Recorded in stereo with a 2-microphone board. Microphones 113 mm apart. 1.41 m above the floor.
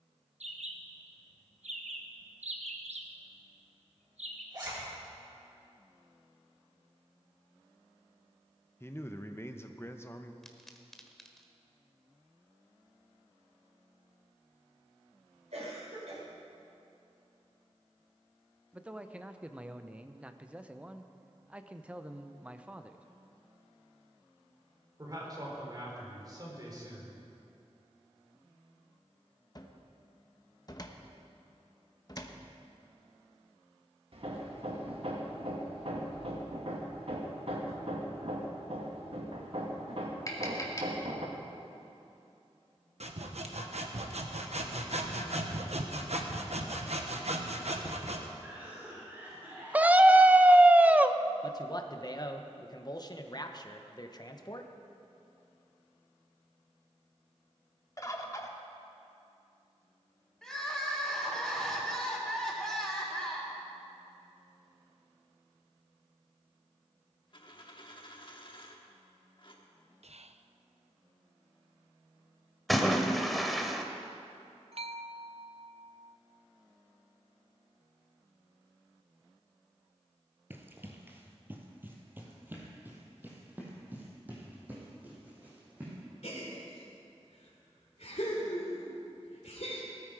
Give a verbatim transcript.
He knew the remains of Grant's army. But though I cannot give my own name, not possessing one, I can tell them my father's. Perhaps I'll come after you someday soon. But to what did they owe the convulsion and rapture of their transport?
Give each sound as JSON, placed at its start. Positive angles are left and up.
{"t": 0.4, "sound": "a bird", "side_deg": -75, "distance_m": 1.2}
{"t": 4.5, "sound": "a zipper", "side_deg": -40, "distance_m": 5.5}
{"t": 8.8, "sound": "a man speaking", "side_deg": 20, "distance_m": 0.9}
{"t": 10.4, "sound": "a pop", "side_deg": 5, "distance_m": 1.2}
{"t": 15.5, "sound": "a cough", "side_deg": -70, "distance_m": 5.5}
{"t": 18.7, "sound": "a man speaking", "side_deg": -10, "distance_m": 0.7}
{"t": 25.0, "sound": "a man speaking", "side_deg": -35, "distance_m": 3.5}
{"t": 29.6, "sound": "a cupboard door", "side_deg": 35, "distance_m": 0.9}
{"t": 34.1, "sound": "hammering", "side_deg": -55, "distance_m": 1.5}
{"t": 40.3, "sound": "tapping", "side_deg": 30, "distance_m": 2.0}
{"t": 43.0, "sound": "sawing", "side_deg": -70, "distance_m": 1.2}
{"t": 48.4, "sound": "a cough", "side_deg": -15, "distance_m": 3.5}
{"t": 49.7, "sound": "a scream", "side_deg": -15, "distance_m": 0.6}
{"t": 51.4, "sound": "a man speaking", "side_deg": 35, "distance_m": 1.1}
{"t": 58.0, "sound": "a bird", "side_deg": 30, "distance_m": 1.1}
{"t": 60.4, "sound": "crying", "side_deg": 5, "distance_m": 3.5}
{"t": 67.3, "sound": "a dropped coin", "side_deg": 45, "distance_m": 1.3}
{"t": 70.0, "sound": "whispering", "side_deg": -70, "distance_m": 0.7}
{"t": 72.7, "sound": "a splash", "side_deg": 0, "distance_m": 1.2}
{"t": 74.7, "sound": "a bell", "side_deg": -60, "distance_m": 0.5}
{"t": 80.5, "sound": "running footsteps", "side_deg": -20, "distance_m": 1.6}
{"t": 86.2, "sound": "a gasp", "side_deg": 70, "distance_m": 3.0}